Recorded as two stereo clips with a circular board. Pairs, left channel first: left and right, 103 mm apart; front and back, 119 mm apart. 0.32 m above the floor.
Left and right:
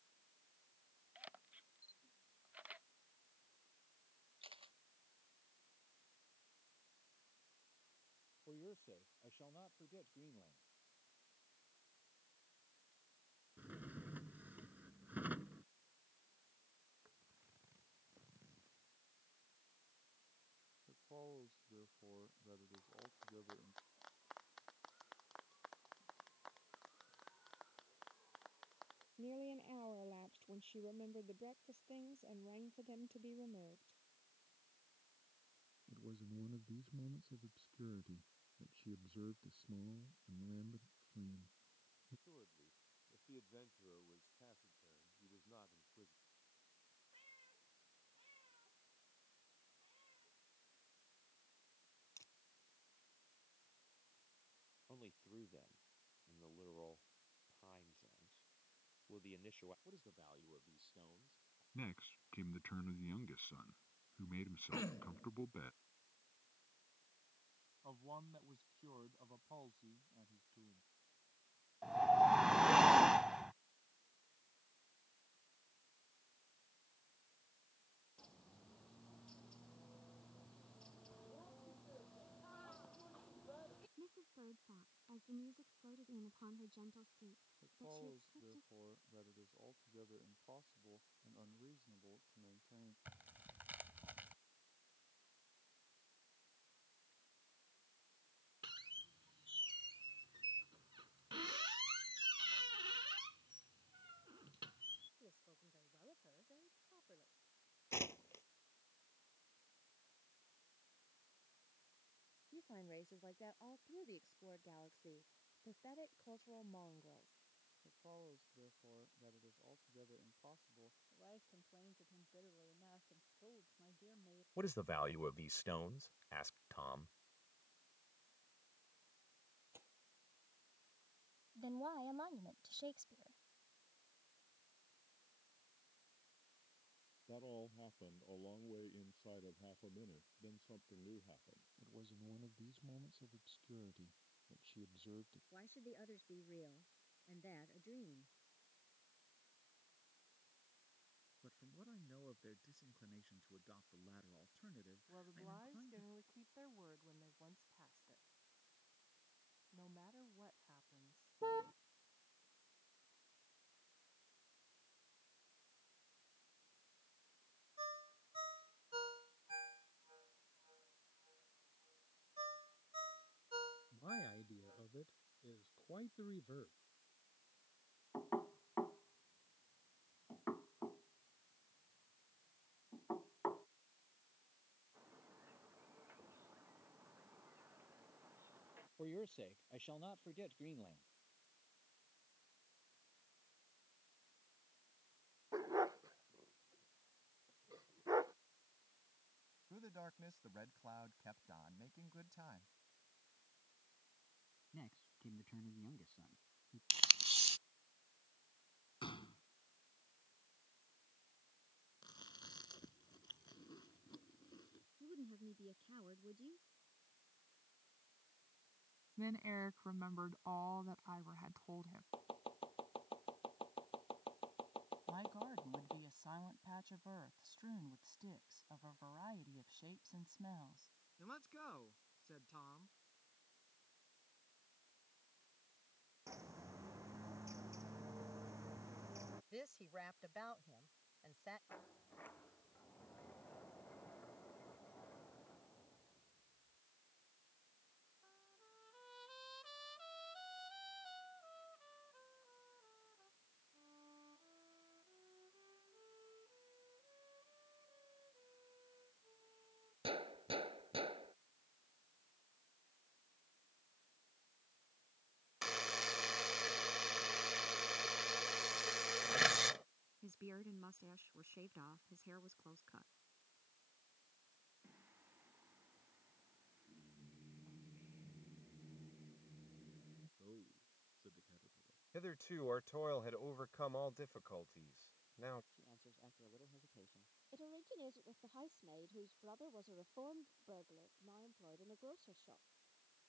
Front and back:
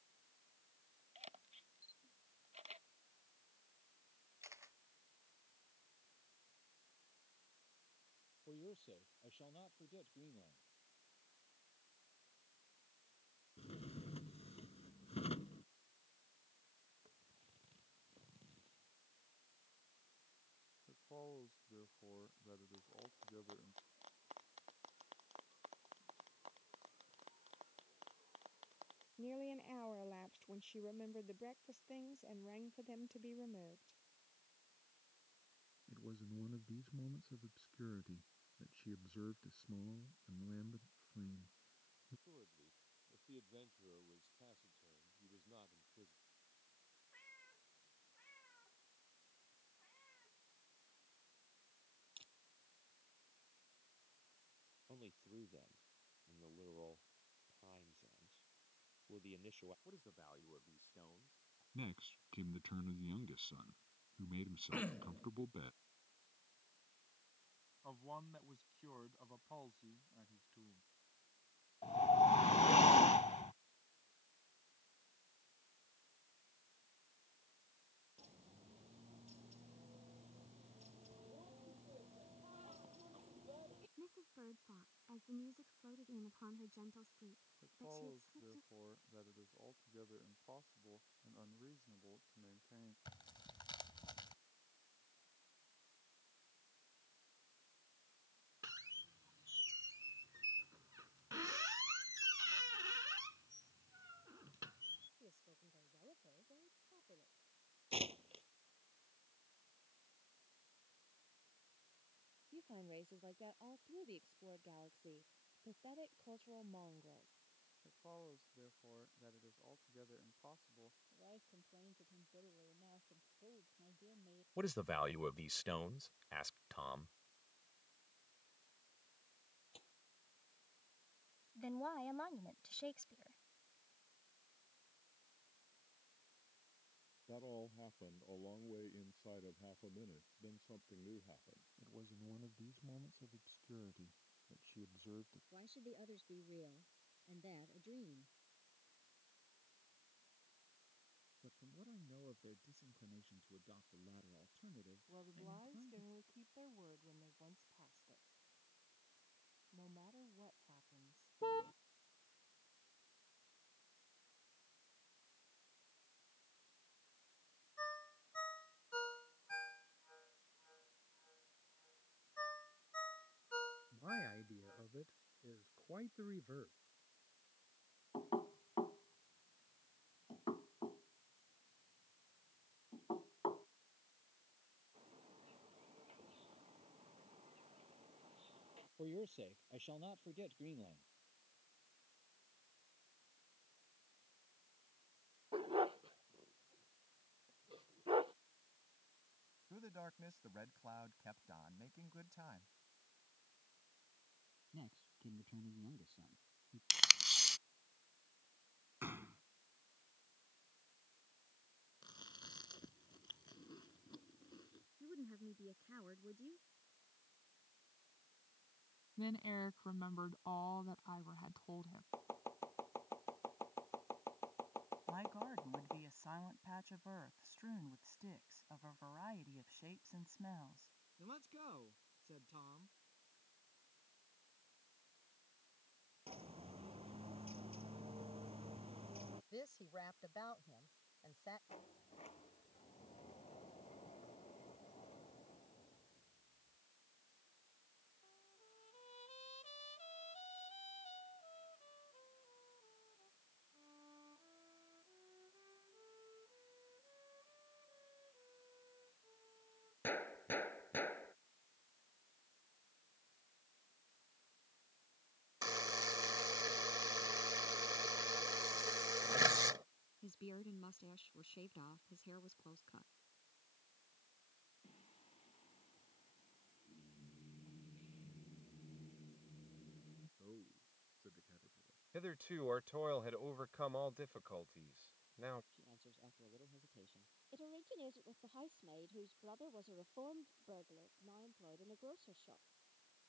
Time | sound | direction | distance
1.1 | a camera shutter | 165° right | ?
4.4 | a camera shutter | 115° right | ?
8.5 | a man speaking | 25° left | ?
13.6 | a drawer | 20° right | ?
17.1 | footsteps | 155° right | ?
20.9 | a man speaking | 55° right | ?
22.7 | a clap | 175° left | ?
29.2 | a woman speaking | 95° right | ?
35.9 | a man speaking | 85° right | ?
42.3 | a man speaking | 150° left | ?
47.1 | a cat meowing | 75° right | ?
52.2 | crushing | 145° left | ?
54.9 | a man speaking | 165° left | ?
59.9 | a man speaking | 70° right | ?
61.7 | a man speaking | 155° left | ?
64.7 | throat clearing | 65° left | ?
67.8 | a man speaking | 95° right | ?
71.8 | a whoosh | 10° right | ?
78.2 | a bird | 170° left | ?
84.0 | a woman speaking | 115° right | ?
87.6 | a man speaking | 115° right | ?
93.0 | tearing paper | 25° right | ?
98.6 | a squeak | 120° right | ?
105.2 | a woman speaking | 160° right | ?
107.9 | tearing paper | 150° left | ?
112.5 | a woman speaking | 140° left | ?
117.8 | a man speaking | 95° right | ?
121.1 | a woman speaking | 160° left | ?
124.6 | a man speaking | 90° left | ?
129.7 | tearing paper | 25° right | ?
131.6 | a woman speaking | 80° right | ?
137.3 | a man speaking | 55° left | ?
141.8 | a man speaking | 115° right | ?
145.5 | a woman speaking | 155° left | ?
151.4 | a man speaking | 175° right | ?
155.1 | a woman speaking | 160° right | ?
161.4 | a car horn | 45° right | ?
167.8 | a ringtone | 80° right | ?
173.9 | a man speaking | 120° left | ?
178.1 | knocking | 25° left | ?
184.9 | a bird | 155° right | ?
189.0 | a man speaking | 170° left | ?
195.5 | a dog barking | 145° right | ?
199.7 | a man speaking | 130° right | ?
204.7 | a man speaking | 165° left | ?
206.9 | tape being pulled | 95° right | ?
209.0 | a gunshot | 110° left | ?
212.0 | chewing | 45° left | ?
215.0 | a woman speaking | 110° right | ?
219.2 | a woman speaking | 40° right | ?
222.1 | chopping | 65° left | ?
225.1 | a woman speaking | 120° right | ?
231.2 | a man speaking | 170° left | ?
236.3 | a bird | 150° right | ?
239.5 | a woman speaking | 10° right | ?
241.7 | a sliding door | 20° left | ?
248.2 | a trumpet | straight ahead | ?
253.7 | a violin | 130° right | ?
260.0 | a gunshot | 75° right | ?
265.6 | a buzzer | 175° right | ?
270.2 | a woman speaking | 30° right | ?
274.8 | singing | 25° right | ?
280.4 | a man speaking | 120° right | ?
282.1 | a man speaking | 120° left | ?
285.7 | a man speaking | 155° left | ?
287.5 | a woman speaking | 140° right | ?